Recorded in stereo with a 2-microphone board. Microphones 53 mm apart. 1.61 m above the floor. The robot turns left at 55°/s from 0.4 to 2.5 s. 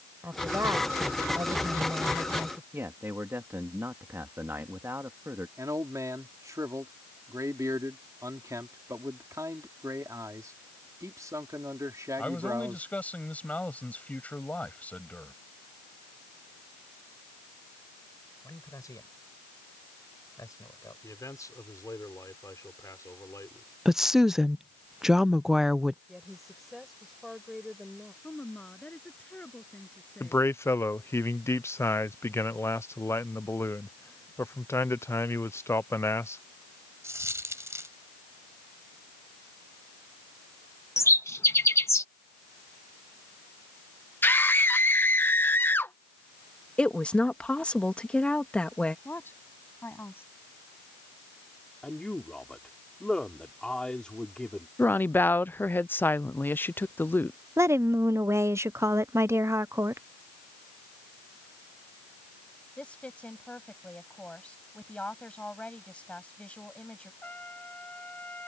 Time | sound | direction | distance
0.2 | a woman speaking | 40° right | ?
2.7 | a man speaking | 50° right (ahead or behind) | ?
5.6 | a man speaking | 75° right (ahead or behind) | ?
12.2 | a man speaking | 25° left (ahead or behind) | ?
18.4 | a man speaking | 90° left | ?
21.0 | a man speaking | 75° left (ahead or behind) | ?
23.9 | a woman speaking | 10° right (ahead or behind) | ?
26.1 | a woman speaking | centre (ahead or behind) | ?
28.2 | a woman speaking | 25° left (ahead or behind) | ?
30.2 | a man speaking | 50° left (ahead or behind) | ?
37.0 | a dropped coin | 55° right (ahead or behind) | ?
41.0 | a bird | 55° left (ahead or behind) | ?
44.2 | a scream | 40° left (ahead or behind) | ?
46.8 | a woman speaking | 20° left (ahead or behind) | ?
49.0 | a woman speaking | 40° left (ahead or behind) | ?
51.8 | a man speaking | 15° left (ahead or behind) | ?
54.8 | a woman speaking | 35° left (ahead or behind) | ?
57.6 | a woman speaking | 55° right (ahead or behind) | ?
62.8 | a woman speaking | 20° left (ahead or behind) | ?
67.2 | a trumpet | 35° left (ahead or behind) | ?